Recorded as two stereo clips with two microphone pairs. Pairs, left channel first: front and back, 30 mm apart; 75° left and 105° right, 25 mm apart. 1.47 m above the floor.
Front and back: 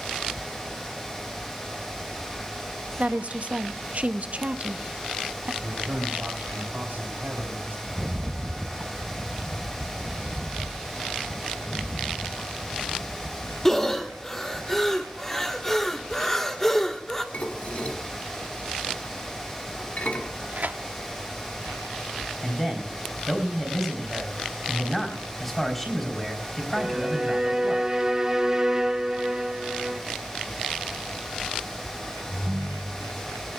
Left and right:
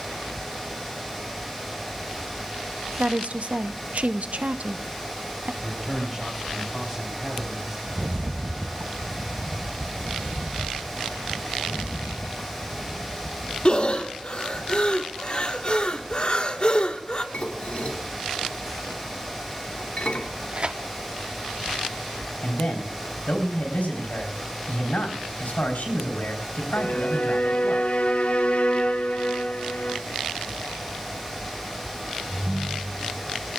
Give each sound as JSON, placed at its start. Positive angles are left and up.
{"t": 3.0, "sound": "a woman speaking", "azimuth_deg": -140, "distance_m": 0.8}
{"t": 5.6, "sound": "a man speaking", "azimuth_deg": 160, "distance_m": 4.5}
{"t": 7.9, "sound": "a rattle", "azimuth_deg": -110, "distance_m": 0.7}
{"t": 11.6, "sound": "a rattle", "azimuth_deg": 60, "distance_m": 1.0}
{"t": 13.7, "sound": "breathing", "azimuth_deg": 70, "distance_m": 1.2}
{"t": 17.3, "sound": "dishes clattering", "azimuth_deg": 40, "distance_m": 2.0}
{"t": 20.2, "sound": "tearing paper", "azimuth_deg": -155, "distance_m": 0.6}
{"t": 22.4, "sound": "a man speaking", "azimuth_deg": 85, "distance_m": 4.0}
{"t": 26.8, "sound": "a violin", "azimuth_deg": 105, "distance_m": 0.8}
{"t": 32.3, "sound": "a ringtone", "azimuth_deg": -160, "distance_m": 3.5}